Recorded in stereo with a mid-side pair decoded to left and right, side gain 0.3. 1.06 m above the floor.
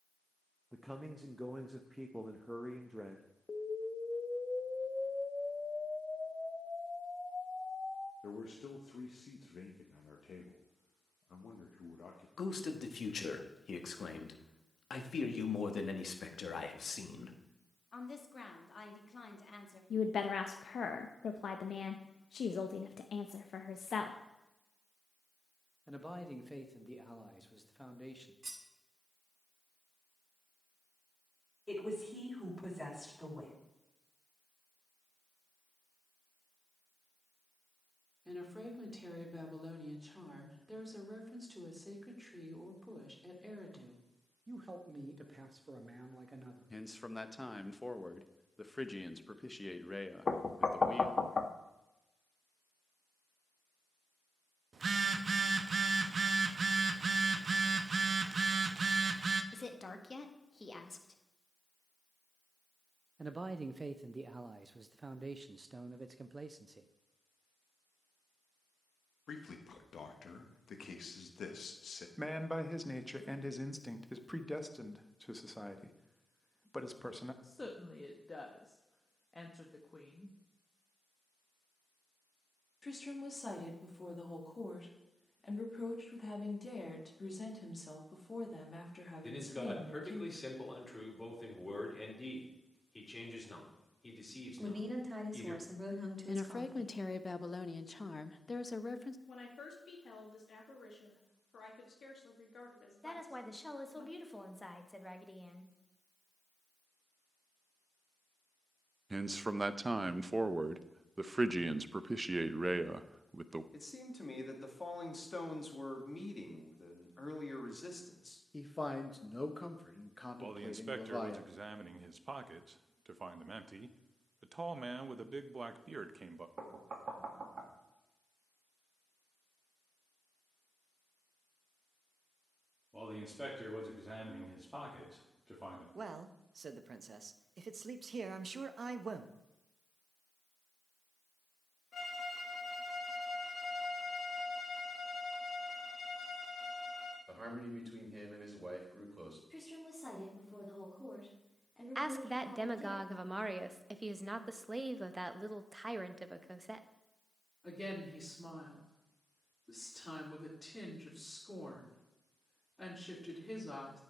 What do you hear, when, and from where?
0.7 s a man speaking: 10° right, 0.8 m
3.5 s an explosion: 35° left, 0.8 m
8.2 s a man speaking: 65° left, 1.1 m
12.4 s a man speaking: 60° left, 1.3 m
17.9 s a woman speaking: 50° left, 1.7 m
19.9 s a woman speaking: 65° left, 0.6 m
25.9 s a man speaking: 5° right, 1.4 m
28.4 s cutlery clinking: 40° right, 2 m
31.7 s a woman speaking: 15° left, 3.5 m
38.2 s a woman speaking: 5° right, 2.5 m
44.5 s a man speaking: 40° right, 1.6 m
46.7 s a man speaking: 15° left, 0.9 m
50.3 s knocking: 40° left, 0.9 m
54.7 s a phone buzzing: 55° right, 0.7 m
59.5 s a woman speaking: 35° left, 1.5 m
63.2 s a man speaking: 40° right, 0.5 m
69.3 s a man speaking: 70° left, 1.2 m
72.2 s a man speaking: straight ahead, 1.1 m
77.4 s a woman speaking: 25° left, 1.1 m
82.8 s a woman speaking: 35° left, 2 m
89.2 s a man speaking: 15° left, 3.5 m
94.6 s a woman speaking: 35° right, 2 m
96.3 s a woman speaking: 35° left, 0.8 m
99.3 s a woman speaking: 65° left, 2 m
103.0 s a woman speaking: 10° left, 1.4 m
109.1 s a man speaking: 30° right, 0.6 m
113.7 s a man speaking: 30° left, 2 m
118.5 s a man speaking: 15° left, 0.9 m
120.4 s a man speaking: 45° right, 0.7 m
126.6 s knocking: 60° right, 1.6 m
132.9 s a man speaking: 10° right, 2 m
135.9 s a man speaking: 60° right, 0.7 m
141.9 s a violin: 70° left, 1.6 m
147.3 s a man speaking: 25° right, 4 m
149.5 s a woman speaking: 10° left, 2.5 m
151.9 s a woman speaking: 25° right, 0.9 m
157.6 s a woman speaking: 20° left, 4 m